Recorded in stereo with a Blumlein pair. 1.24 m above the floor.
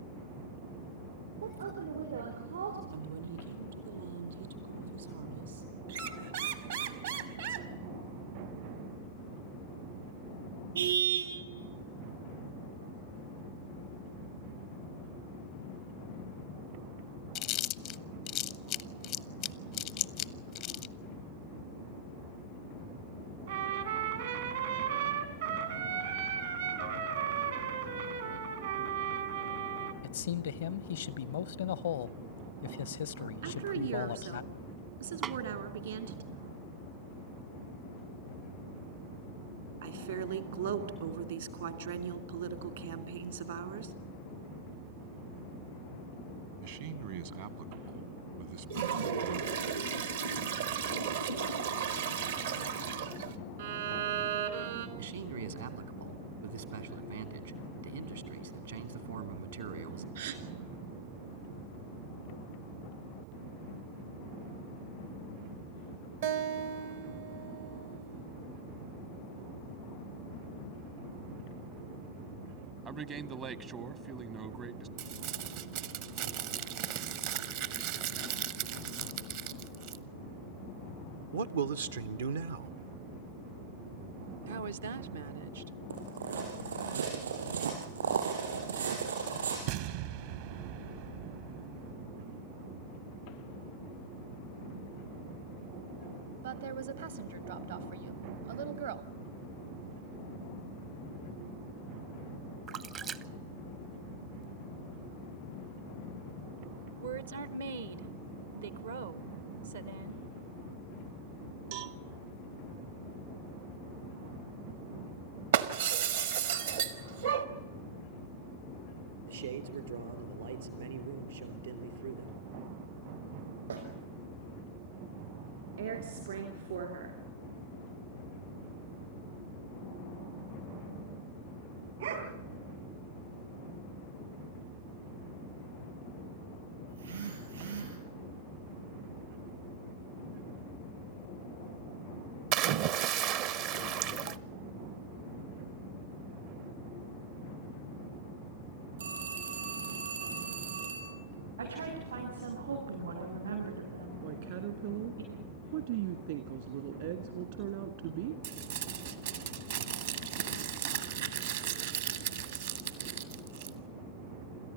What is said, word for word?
Let's open the window and call to someone who came to the land he took off his harness. It seemed to him he should be most in a hole if his history After should prove all of so, that. Missus Wardauer began to tell. I fairly gloat over these quadrennial political campaigns of ours. Machinery is applicable with this. Machinery is applicable with a special advantage to industries that change the form of materials. I regained the lake shore, feeling no great dis- What will the stream do now? How is that managed? But there was a passenger dropped off for you, a little girl. Words aren't made, they grow, said Anne. The shades were drawn and the lights of many rooms shone dimly through them. Eric sprang for her. Caterpillar, what do you think those little eggs will turn out to be?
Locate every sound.
1.4 s a woman speaking: 70° right, 5 m
2.9 s a woman speaking: 65° right, 4 m
5.9 s a squeak: 65° right, 1.9 m
10.8 s a car horn: 70° right, 4.5 m
17.4 s chewing: 40° left, 0.6 m
23.5 s a trumpet: 65° right, 2 m
30.0 s a man speaking: 60° left, 0.7 m
33.4 s a woman speaking: 70° right, 3 m
35.2 s a snare drum: 30° right, 0.8 m
39.8 s a woman speaking: 65° right, 2.5 m
46.6 s a man speaking: 55° right, 1.4 m
48.7 s a toilet flushing: 65° right, 1.2 m
53.6 s a violin: 60° right, 2 m
55.0 s a man speaking: 70° right, 2.5 m
60.1 s a gasp: 65° right, 2.5 m
66.2 s a guitar: 60° right, 1.0 m
72.8 s a man speaking: 25° right, 0.7 m
75.0 s crumpling: 50° right, 0.9 m
81.3 s a man speaking: 70° right, 0.8 m
84.5 s a woman speaking: 65° right, 0.7 m
85.9 s footsteps: 70° right, 5.5 m
89.7 s an explosion: 55° right, 1.2 m
96.4 s a woman speaking: 65° right, 1.6 m
102.7 s a splash: 30° right, 0.7 m
107.0 s a woman speaking: 65° right, 1.0 m
111.7 s a cowbell: 50° right, 1.1 m
115.5 s breaking glass: 65° right, 1.5 m
119.3 s a man speaking: 65° right, 3 m
123.7 s a snare drum: 70° right, 5.5 m
125.8 s a woman speaking: 65° right, 3 m
132.0 s a dog barking: 65° right, 3 m
136.9 s a phone buzzing: 70° right, 5 m
142.5 s a splash: 45° right, 0.7 m
149.0 s a phone ringing: 70° right, 5 m
151.6 s a woman speaking: 70° right, 8.5 m
154.2 s a woman speaking: 55° right, 1.7 m
158.4 s crumpling: 60° right, 1.6 m